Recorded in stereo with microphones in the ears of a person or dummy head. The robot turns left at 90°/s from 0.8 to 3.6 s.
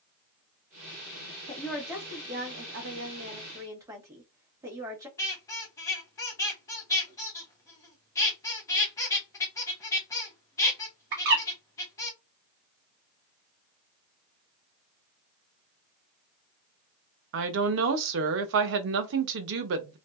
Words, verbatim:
that you are just as young as other young men of three and twenty, that you are just... I don't know, sir. If I had nothing to do but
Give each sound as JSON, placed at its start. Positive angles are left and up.
{"t": 1.5, "sound": "a woman speaking", "azimuth_deg": 30, "distance_m": 1.3}
{"t": 5.2, "sound": "a squeak", "side_deg": 15, "distance_m": 1.1}
{"t": 11.1, "sound": "a bird", "side_deg": -55, "distance_m": 0.9}
{"t": 17.3, "sound": "a woman speaking", "side_deg": -70, "distance_m": 0.7}